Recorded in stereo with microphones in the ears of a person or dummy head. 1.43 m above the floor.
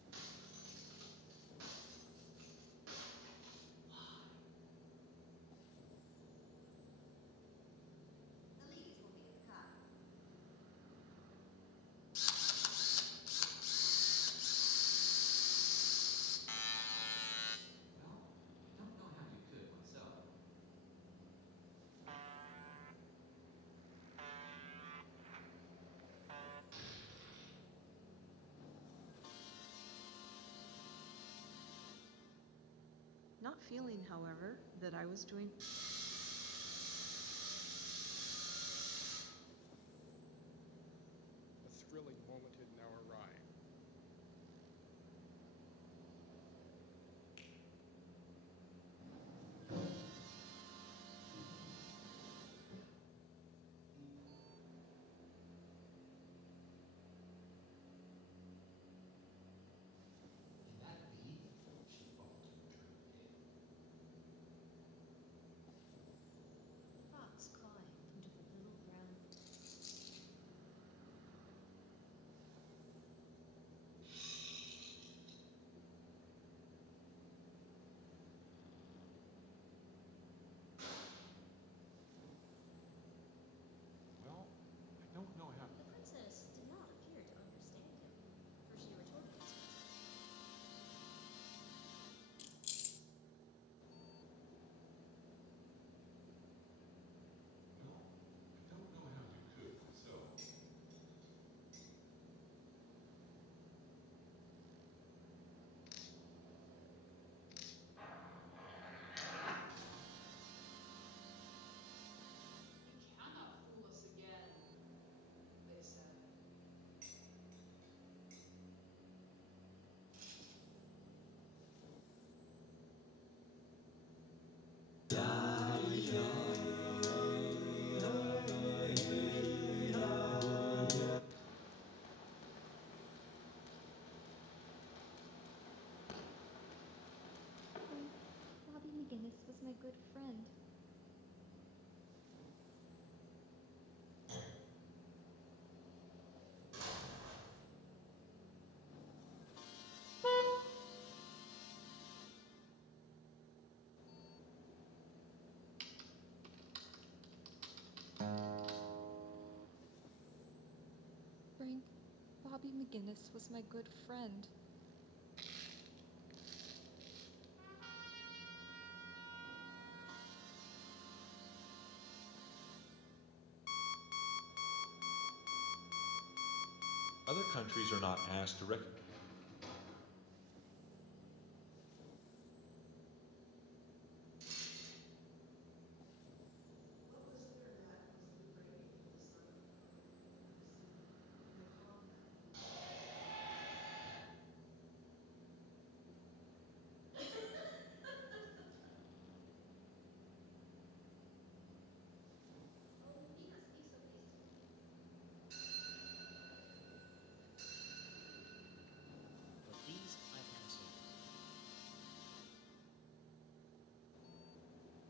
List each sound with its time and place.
0.1 s breaking glass: 75° right (ahead or behind), 8 m
3.9 s whispering: 55° right (ahead or behind), 6 m
8.6 s a woman speaking: 60° left (ahead or behind), 4.5 m
12.2 s a drill: 85° left, 2.5 m
16.5 s a buzzer: 10° left (ahead or behind), 0.9 m
17.9 s a man speaking: 85° right, 6.5 m
22.1 s a buzzer: 30° right (ahead or behind), 0.6 m
26.7 s an explosion: 65° right (ahead or behind), 3 m
33.4 s a woman speaking: 70° right (ahead or behind), 0.6 m
35.6 s sawing: 85° right, 9 m
41.6 s a man speaking: 55° left (ahead or behind), 0.6 m
47.4 s a finger snap: 30° left (ahead or behind), 2.0 m
49.0 s a sliding door: 40° right (ahead or behind), 6.5 m
53.9 s a piano: 50° right (ahead or behind), 5.5 m
60.6 s a man speaking: 25° right (ahead or behind), 5 m
67.0 s a woman speaking: 45° left (ahead or behind), 1.6 m
69.3 s a dropped coin: 15° left (ahead or behind), 1.9 m
74.0 s a whoosh: 70° right (ahead or behind), 8 m
80.8 s a gunshot: 60° right (ahead or behind), 9.5 m
84.2 s a man speaking: 10° right (ahead or behind), 1.5 m
85.8 s a woman speaking: 70° left (ahead or behind), 1.2 m
92.4 s keys jangling: 35° left (ahead or behind), 0.7 m
97.7 s a man speaking: 65° right (ahead or behind), 7.5 m
100.4 s cutlery clinking: 80° right, 8 m
105.9 s dripping: 50° left (ahead or behind), 0.8 m
108.0 s a zipper: centre (ahead or behind), 5.5 m
109.7 s an explosion: 65° right (ahead or behind), 8.5 m
112.8 s a woman speaking: 80° right, 5 m
117.0 s cutlery clinking: 45° right (ahead or behind), 3 m
120.1 s a rattle: 40° right (ahead or behind), 1.5 m
125.1 s singing: 20° left (ahead or behind), 0.5 m
131.3 s a pop: 35° left (ahead or behind), 5 m
137.9 s a woman speaking: 10° right (ahead or behind), 0.6 m
144.3 s a clunk: 65° right (ahead or behind), 7 m
146.7 s an explosion: 70° right (ahead or behind), 5 m
150.2 s a car horn: 10° left (ahead or behind), 3 m
155.8 s typing on a keyboard: 40° right (ahead or behind), 1.6 m
158.2 s a guitar: 45° right (ahead or behind), 0.6 m
161.6 s a woman speaking: 30° right (ahead or behind), 0.5 m
165.4 s crushing: 50° right (ahead or behind), 1.2 m
167.6 s a trumpet: 75° right (ahead or behind), 3 m
173.7 s an alarm clock: 40° left (ahead or behind), 0.8 m
177.3 s a man speaking: 30° left (ahead or behind), 1.2 m
179.0 s a rattle: centre (ahead or behind), 5 m
184.4 s a rattle: 70° right (ahead or behind), 3 m
187.1 s a woman speaking: 75° right (ahead or behind), 7.5 m
192.5 s a shout: 65° right (ahead or behind), 7.5 m
197.1 s a giggle: 75° right (ahead or behind), 6.5 m
203.0 s a woman speaking: 60° right (ahead or behind), 5.5 m
205.5 s a bell: 50° right (ahead or behind), 1.5 m
209.7 s a man speaking: 45° left (ahead or behind), 1.3 m